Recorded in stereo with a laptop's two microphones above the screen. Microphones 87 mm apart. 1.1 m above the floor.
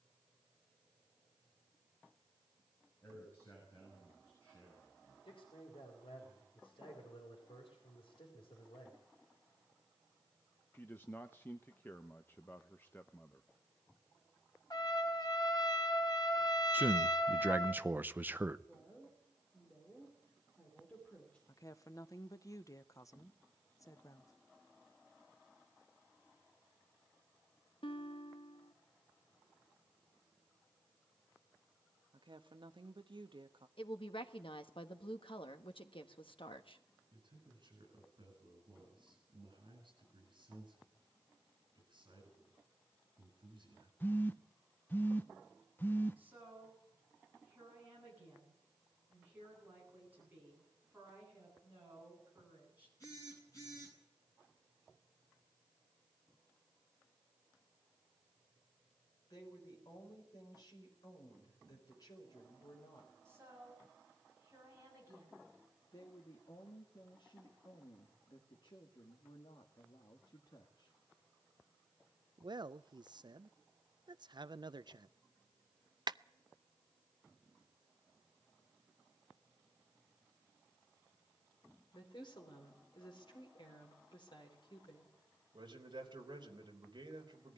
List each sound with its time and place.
3.0 s a man speaking: 30° left (ahead or behind), 6.5 m
5.2 s a man speaking: 80° left, 4 m
10.7 s a man speaking: 20° left (ahead or behind), 0.6 m
14.7 s a trumpet: 50° left (ahead or behind), 2.5 m
16.7 s a man speaking: 25° right (ahead or behind), 0.7 m
18.7 s a woman speaking: 10° left (ahead or behind), 4.5 m
21.5 s a woman speaking: 40° left (ahead or behind), 0.8 m
27.8 s a guitar: 80° left, 1.3 m
32.1 s a woman speaking: 65° right (ahead or behind), 1.1 m
33.8 s a woman speaking: 75° left (ahead or behind), 1.5 m
37.1 s a man speaking: 60° right (ahead or behind), 9.5 m
44.0 s a phone buzzing: 20° left (ahead or behind), 0.9 m
46.2 s a woman speaking: 20° right (ahead or behind), 10 m
53.0 s a phone buzzing: 35° left (ahead or behind), 7.5 m
59.3 s a woman speaking: 45° left (ahead or behind), 5 m
63.2 s a woman speaking: 30° right (ahead or behind), 8 m
65.9 s a woman speaking: 50° left (ahead or behind), 1.9 m
72.4 s a man speaking: 55° right (ahead or behind), 0.5 m
76.1 s a clap: 55° right (ahead or behind), 0.6 m
81.9 s a woman speaking: 60° left (ahead or behind), 4 m
85.5 s a man speaking: 55° right (ahead or behind), 3.5 m